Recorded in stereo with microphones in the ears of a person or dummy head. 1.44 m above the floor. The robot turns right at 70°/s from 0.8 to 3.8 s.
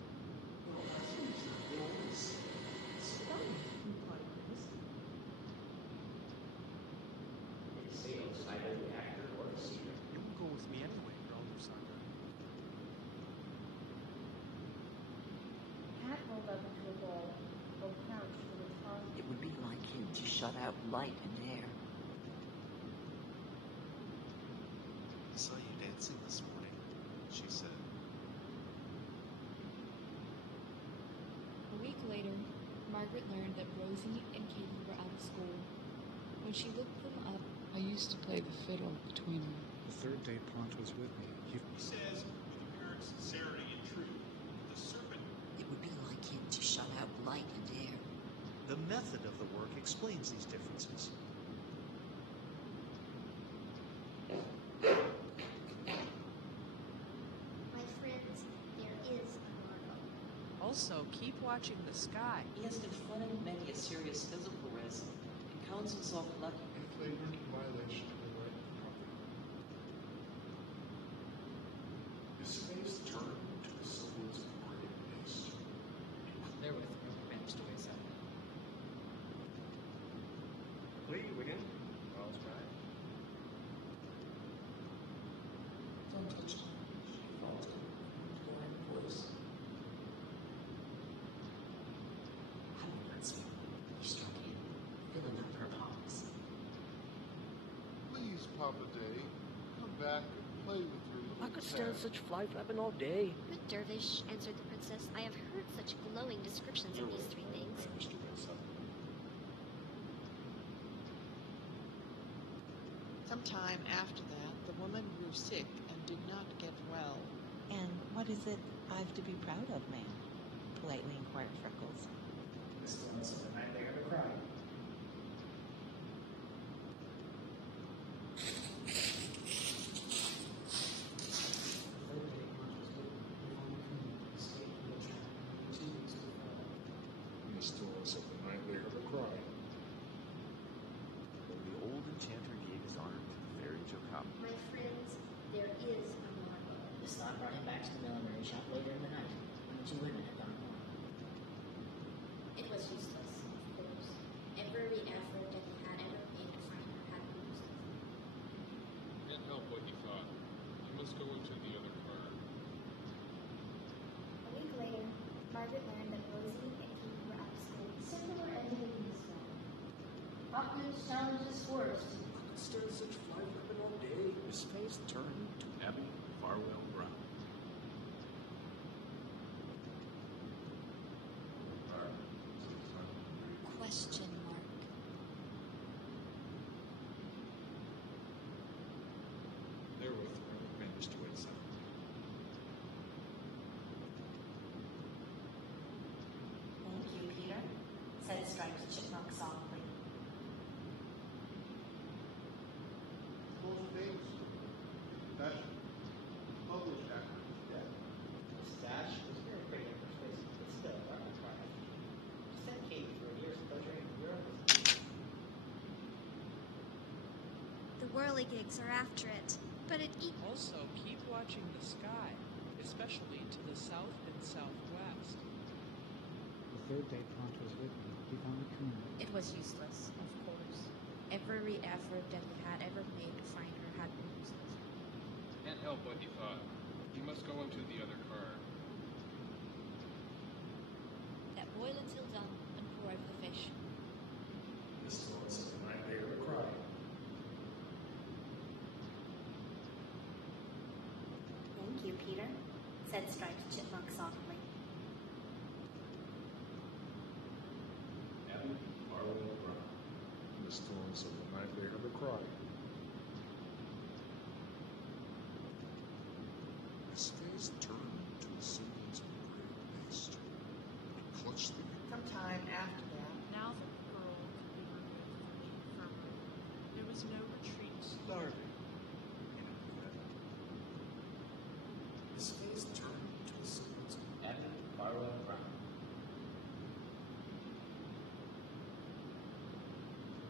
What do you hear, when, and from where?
0.7 s a woman speaking: 105° left, 5 m; by 3.2 s 85° right, 5 m
3.3 s a woman speaking: 130° right, 2.5 m; by 4.7 s 95° right, 2.5 m
7.8 s a man speaking: 5° left (ahead or behind), 7.5 m
10.1 s a man speaking: 70° right (ahead or behind), 0.7 m
15.9 s a woman speaking: 15° right (ahead or behind), 2.5 m
19.2 s a woman speaking: 10° left (ahead or behind), 1.1 m
25.3 s a man speaking: 75° left (ahead or behind), 1.1 m
31.7 s a woman speaking: 35° right (ahead or behind), 1.1 m
37.7 s a woman speaking: 25° right (ahead or behind), 0.7 m
39.9 s a man speaking: 50° right (ahead or behind), 0.5 m
41.7 s a man speaking: 75° left (ahead or behind), 4.5 m
45.6 s a woman speaking: 80° right, 1.7 m
48.6 s a man speaking: 55° right (ahead or behind), 0.9 m
54.3 s a zipper: 40° right (ahead or behind), 6 m
57.7 s a woman speaking: 85° right, 3 m
60.6 s a woman speaking: 70° right (ahead or behind), 0.6 m
62.5 s a woman speaking: centre (ahead or behind), 3.5 m
66.7 s a man speaking: 50° right (ahead or behind), 5 m
72.4 s a man speaking: 10° left (ahead or behind), 8 m
76.6 s a man speaking: 55° left (ahead or behind), 2.5 m
81.0 s a man speaking: 15° left (ahead or behind), 3 m
86.1 s a woman speaking: 60° left (ahead or behind), 6 m
92.7 s a woman speaking: 70° right (ahead or behind), 10 m
98.1 s a man speaking: 30° left (ahead or behind), 1.2 m
101.4 s a man speaking: centre (ahead or behind), 0.5 m
103.5 s a woman speaking: 5° right (ahead or behind), 0.6 m
106.9 s a man speaking: 35° right (ahead or behind), 2.5 m
113.3 s a woman speaking: 30° left (ahead or behind), 0.7 m
117.7 s a woman speaking: 25° right (ahead or behind), 0.7 m
122.8 s a man speaking: 65° right (ahead or behind), 8 m
128.4 s footsteps: 20° right (ahead or behind), 1.4 m; by 131.8 s 45° right (ahead or behind), 4.5 m
131.9 s a man speaking: 20° left (ahead or behind), 6.5 m
137.5 s a man speaking: 40° right (ahead or behind), 2 m
141.5 s a man speaking: 10° left (ahead or behind), 0.8 m
144.4 s a woman speaking: 75° left (ahead or behind), 4 m
147.0 s a man speaking: 30° left (ahead or behind), 3 m
152.6 s a woman speaking: 55° left (ahead or behind), 4.5 m
159.3 s a man speaking: 35° left (ahead or behind), 2 m
164.4 s a woman speaking: 10° left (ahead or behind), 6.5 m
168.0 s a woman speaking: 20° right (ahead or behind), 4.5 m
172.3 s a man speaking: 60° left (ahead or behind), 4.5 m
174.5 s a man speaking: 25° right (ahead or behind), 0.8 m
175.8 s a man speaking: 85° right, 1.7 m
181.6 s a man speaking: 90° right, 7.5 m
183.7 s a woman speaking: 25° right (ahead or behind), 0.7 m
190.0 s a man speaking: 50° left (ahead or behind), 2.5 m
196.8 s a woman speaking: 5° right (ahead or behind), 7.5 m
203.4 s a man speaking: 50° right (ahead or behind), 3 m
208.6 s a man speaking: 30° right (ahead or behind), 5 m
214.7 s a camera shutter: 40° left (ahead or behind), 0.6 m
218.0 s a woman speaking: 55° left (ahead or behind), 0.6 m
220.4 s a woman speaking: 45° right (ahead or behind), 0.8 m
226.7 s a man speaking: 40° left (ahead or behind), 0.8 m
229.2 s a woman speaking: 45° right (ahead or behind), 1.0 m
235.6 s a man speaking: 5° right (ahead or behind), 2.5 m
241.5 s a woman speaking: 40° right (ahead or behind), 0.9 m
245.0 s a man speaking: 45° left (ahead or behind), 9 m
251.8 s a woman speaking: 10° right (ahead or behind), 3.5 m
258.5 s a man speaking: 45° right (ahead or behind), 4 m
260.6 s a man speaking: 25° left (ahead or behind), 1.0 m
267.1 s a man speaking: 70° left (ahead or behind), 0.8 m
272.1 s a woman speaking: 10° left (ahead or behind), 5.5 m
273.5 s a woman speaking: 75° left (ahead or behind), 1.2 m
278.0 s a man speaking: 20° left (ahead or behind), 2.5 m
282.3 s a man speaking: 80° left, 5 m
284.4 s a man speaking: 25° right (ahead or behind), 7.5 m